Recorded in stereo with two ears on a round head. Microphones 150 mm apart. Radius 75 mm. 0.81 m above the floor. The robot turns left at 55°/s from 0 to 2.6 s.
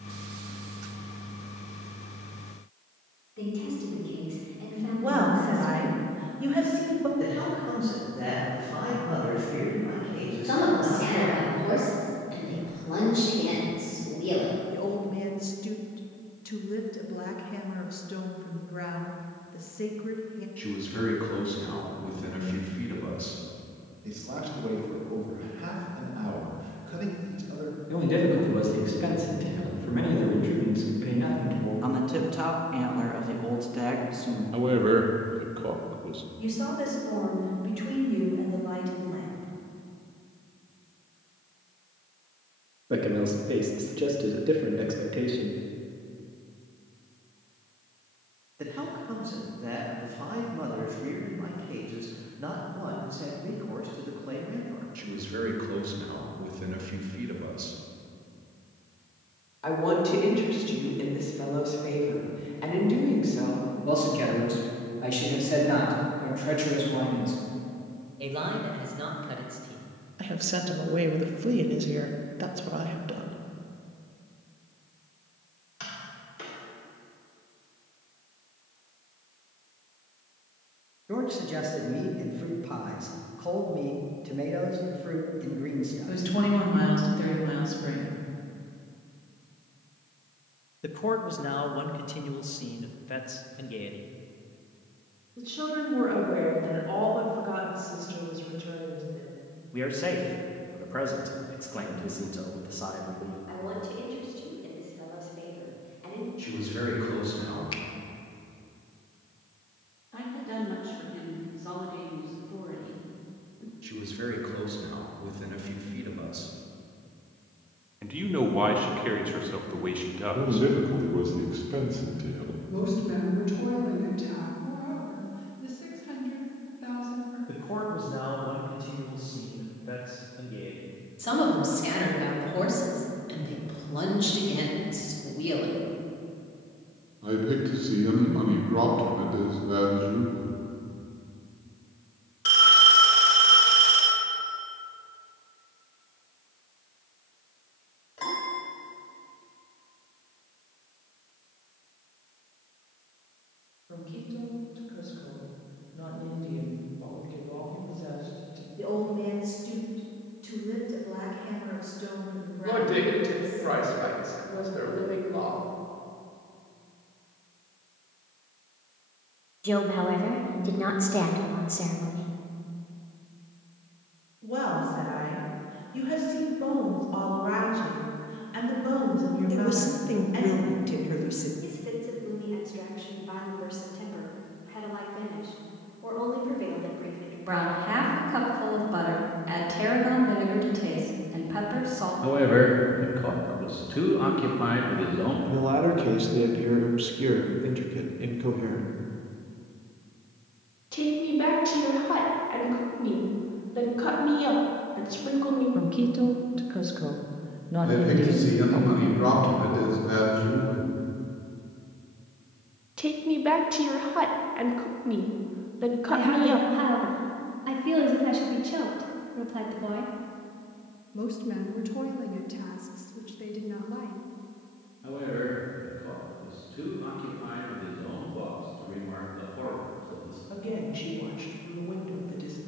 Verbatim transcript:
Well, said I, you have seen. Then how comes it that the five mothers appeared in my cages Some of them not stand up like pregnant? horses and they plunge in, squealing. The old man stooped to lift a black hammer of stone from the ground, the sacred ha- She was very close now, within a few feet of us. They slashed away for over half an hour, cutting each other. The only difficulty was the expense entailed, for many of their intruders would pay nothing toward. On the tip-top antler of the old stag soon. However, the cock was You saw this form between you and the lighted lamp. Bechamel's face suggested a different expectation. Then how comes it that of the five mothers reared in my cages, not one has had recourse to the clay rampart? She was very close now, within a few feet of us. I want to interest you in this fellow's favor, and in doing so, Well said, Cataros. I should have said not. They are treacherous windings. A lie that has not cut its teeth. I have sent him away with a flea in his ear. That's what I have done. George suggested meat and fruit pies, cold meat, tomatoes, fruit, and green stuff. It was twenty-one miles to thirty Mile Spring. The court was now one continual scene of fetes and gaiety. The children were aware that an all but forgotten sister was returning to them. We are safe, for the present, exclaimed Jacinta with a sigh of relief. I want to interest you in this fellow's favor, and in... She was very close now. I had done much for him in consolidating his authority. She was very close now, within a few feet of us. And do you know why she carries herself the way she does? The only difficulty was the expense entailed. Most men were toiling in town. Moreover, the six hundred thousand... The court was now one continual scene of fetes and gaiety. Some of them scattered about the horses and they plunged in, squealing. I'd hate to see any money dropped on it as bad as you would. From Quito to Cusco, not an Indian but would give all he possessed to... The old man stooped to lift a black hammer of stone from the ground. Lord David, did Bryce write? Was there a living law? Job, however, did not stand upon ceremony. Well, said I, you have seen bones all around you, and the bones of your there mother. There was something brilliant in her lucidity. His fits of gloomy abstraction, violent bursts of temper, had alike vanished, or only prevailed at brief intervals. Brown half a cupful of butter, add tarragon vinegar to taste, and pepper, salt. However, the cock was too occupied with his own... In the latter case they appear obscure, intricate, incoherent. Take me back to your hut and cook me, then cut me up and sprinkle me... From Quito to Cusco, not I'd Indian... I'd hate to see any money dropped on it as bad as you would. Take me back to your hut and cook me, then cut me up... I hardly know how. I feel as if I should be choked, replied the boy. Most men were toiling at tasks which they did not like. However, the cock was too occupied with his own thoughts to remark the horrors of this. Again she watched from the window the dis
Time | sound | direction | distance
3.4 | a woman speaking | 75° left (ahead or behind) | 3 m
5.0 | a woman speaking | 10° right (ahead or behind) | 1.1 m
7.2 | a man speaking | 20° left (ahead or behind) | 2 m
10.4 | a woman speaking | 50° left (ahead or behind) | 2.5 m
14.7 | a woman speaking | 55° left (ahead or behind) | 0.8 m
20.6 | a man speaking | 10° left (ahead or behind) | 1.6 m
24.0 | a man speaking | 45° right (ahead or behind) | 1.3 m
27.9 | a man speaking | 60° left (ahead or behind) | 1.8 m
31.8 | a man speaking | 5° right (ahead or behind) | 1.1 m
34.5 | a man speaking | 30° right (ahead or behind) | 0.6 m
36.4 | a woman speaking | 40° left (ahead or behind) | 2 m
42.9 | a man speaking | 30° right (ahead or behind) | 0.9 m
48.6 | a man speaking | 15° right (ahead or behind) | 0.9 m
55.0 | a man speaking | 55° right (ahead or behind) | 0.9 m
59.6 | a woman speaking | 35° left (ahead or behind) | 1.9 m
63.8 | a man speaking | 50° left (ahead or behind) | 1.9 m
68.2 | a man speaking | 30° right (ahead or behind) | 0.8 m
70.2 | a woman speaking | 40° right (ahead or behind) | 0.6 m
75.8 | tapping | 45° left (ahead or behind) | 1.8 m
81.1 | a man speaking | 5° right (ahead or behind) | 1.0 m
86.1 | a woman speaking | 65° left (ahead or behind) | 1.3 m
90.8 | a man speaking | 45° left (ahead or behind) | 0.6 m
95.4 | a woman speaking | 10° right (ahead or behind) | 1.3 m
99.7 | a man speaking | 10° left (ahead or behind) | 1.0 m
103.5 | a woman speaking | 55° left (ahead or behind) | 2.5 m
106.4 | a man speaking | 65° left (ahead or behind) | 2.5 m
107.7 | a finger snap | 30° left (ahead or behind) | 0.6 m
110.1 | a woman speaking | 25° left (ahead or behind) | 1.1 m
113.8 | a man speaking | 65° right (ahead or behind) | 1.2 m
118.0 | a man speaking | 10° right (ahead or behind) | 0.7 m
120.3 | a man speaking | 20° right (ahead or behind) | 0.6 m
122.7 | a woman speaking | 60° left (ahead or behind) | 2.5 m
124.6 | a woman speaking | 35° left (ahead or behind) | 1.8 m
127.5 | a man speaking | 30° left (ahead or behind) | 0.8 m
131.2 | a woman speaking | 35° left (ahead or behind) | 1.5 m
137.2 | a man speaking | 35° right (ahead or behind) | 0.9 m
142.4 | a phone ringing | 65° left (ahead or behind) | 1.6 m
148.2 | a piano | 40° left (ahead or behind) | 2 m
153.9 | a woman speaking | 75° left (ahead or behind) | 2.5 m
158.8 | a woman speaking | 45° left (ahead or behind) | 1.8 m
162.6 | a woman speaking | 70° left (ahead or behind) | 1.7 m
169.6 | a woman speaking | 15° left (ahead or behind) | 0.9 m
174.4 | a woman speaking | 55° left (ahead or behind) | 2.5 m
179.5 | a woman speaking | 40° left (ahead or behind) | 0.9 m
181.6 | a woman speaking | 25° left (ahead or behind) | 1.9 m
187.5 | a woman speaking | 15° right (ahead or behind) | 1.2 m
192.2 | a man speaking | 10° left (ahead or behind) | 0.8 m
195.4 | a man speaking | 35° right (ahead or behind) | 0.7 m
200.9 | a woman speaking | 25° left (ahead or behind) | 1.4 m
205.8 | a woman speaking | 5° right (ahead or behind) | 0.6 m
207.8 | a man speaking | 80° left | 1.7 m
213.0 | a woman speaking | 5° right (ahead or behind) | 0.6 m
216.1 | a woman speaking | 30° right (ahead or behind) | 0.6 m
221.1 | a woman speaking | 50° left (ahead or behind) | 0.9 m
225.0 | a man speaking | 45° left (ahead or behind) | 1.3 m
230.5 | a woman speaking | 55° left (ahead or behind) | 1.6 m